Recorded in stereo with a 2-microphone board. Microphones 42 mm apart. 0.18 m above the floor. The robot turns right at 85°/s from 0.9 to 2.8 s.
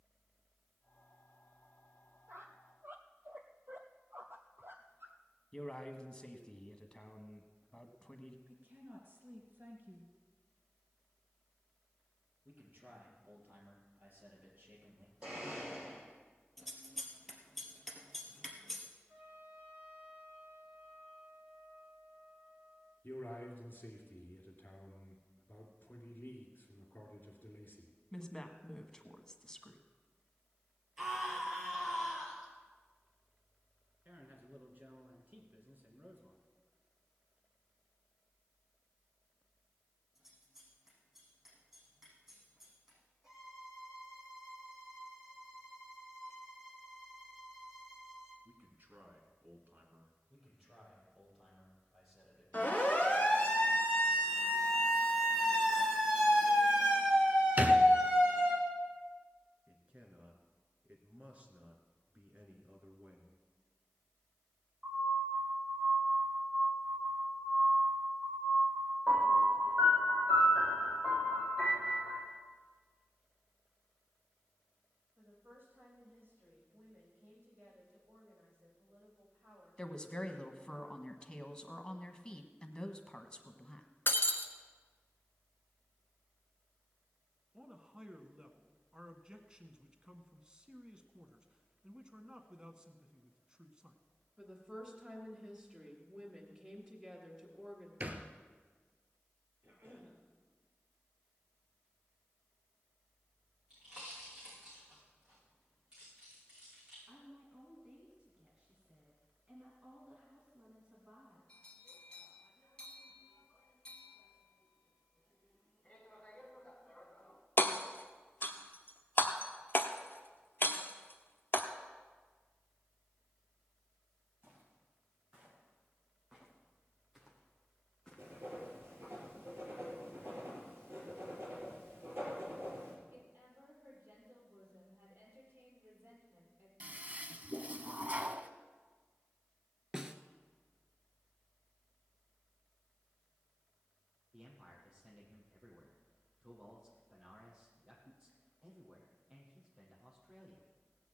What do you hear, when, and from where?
2.3 s a squeak: 75° right (ahead or behind), 1.1 m; by 5.2 s 60° right (ahead or behind), 1.1 m
5.5 s a man speaking: 20° left (ahead or behind), 1.2 m
8.5 s a woman speaking: 50° right (ahead or behind), 2 m
12.4 s a man speaking: 40° right (ahead or behind), 4 m
15.2 s a blender: 25° right (ahead or behind), 8.5 m
16.6 s scissors: 5° left (ahead or behind), 1.9 m
19.1 s a trumpet: 40° right (ahead or behind), 8.5 m
23.0 s a man speaking: 50° left (ahead or behind), 2.5 m
28.1 s a woman speaking: 15° left (ahead or behind), 1.1 m
31.0 s a scream: 5° right (ahead or behind), 4.5 m
34.0 s a man speaking: 45° right (ahead or behind), 2.5 m
40.1 s scissors: 5° right (ahead or behind), 7 m
43.2 s a violin: 10° right (ahead or behind), 2.5 m
48.5 s a man speaking: 50° right (ahead or behind), 2.5 m
50.3 s a man speaking: centre (ahead or behind), 6 m
52.5 s a siren: 35° left (ahead or behind), 2.5 m; by 58.6 s 25° right (ahead or behind), 3.5 m
57.6 s a thud: 35° right (ahead or behind), 1.0 m
59.7 s a man speaking: 30° right (ahead or behind), 2.5 m
64.8 s a siren: 15° right (ahead or behind), 8.5 m; by 70.1 s 50° right (ahead or behind), 11.5 m
69.1 s a piano: 15° right (ahead or behind), 8 m
75.2 s a woman speaking: 50° right (ahead or behind), 7 m
79.8 s a woman speaking: 25° left (ahead or behind), 1.1 m
84.1 s breaking glass: 55° left (ahead or behind), 1.3 m
87.5 s a man speaking: 20° right (ahead or behind), 1.3 m
94.4 s a woman speaking: 10° right (ahead or behind), 1.9 m
98.0 s a thud: 35° right (ahead or behind), 1.2 m
99.6 s a cough: 55° right (ahead or behind), 4.5 m
103.7 s a pop: 20° right (ahead or behind), 7.5 m
107.1 s a woman speaking: 25° right (ahead or behind), 2 m
111.5 s a bell: 25° left (ahead or behind), 1.9 m
117.6 s hammering: 50° left (ahead or behind), 1.0 m
124.4 s footsteps: 40° right (ahead or behind), 5 m; by 128.3 s 25° left (ahead or behind), 3.5 m
128.2 s writing: 55° right (ahead or behind), 4.5 m
133.1 s a woman speaking: 50° right (ahead or behind), 5.5 m
136.8 s a toilet flushing: 35° right (ahead or behind), 0.6 m
139.9 s a snare drum: 20° right (ahead or behind), 0.8 m
144.3 s a man speaking: 20° right (ahead or behind), 5 m